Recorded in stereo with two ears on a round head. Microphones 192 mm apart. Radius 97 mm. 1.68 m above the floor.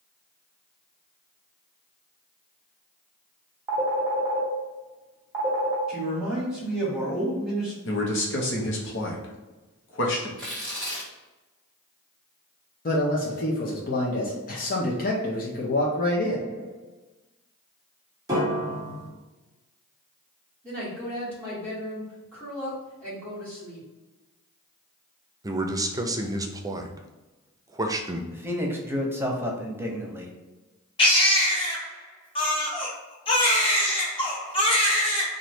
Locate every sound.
3.7 s a phone ringing: 15° right (ahead or behind), 1.1 m
5.9 s a man speaking: 5° right (ahead or behind), 2.0 m
7.8 s a man speaking: 60° left (ahead or behind), 1.0 m
10.4 s tearing paper: 5° left (ahead or behind), 2.0 m
12.8 s a man speaking: 40° left (ahead or behind), 0.7 m
18.3 s a piano: 15° right (ahead or behind), 1.2 m
20.6 s a woman speaking: 5° left (ahead or behind), 1.8 m
25.4 s a man speaking: 15° right (ahead or behind), 0.5 m
28.3 s a man speaking: 10° right (ahead or behind), 0.8 m
31.0 s a baby crying: 25° left (ahead or behind), 1.0 m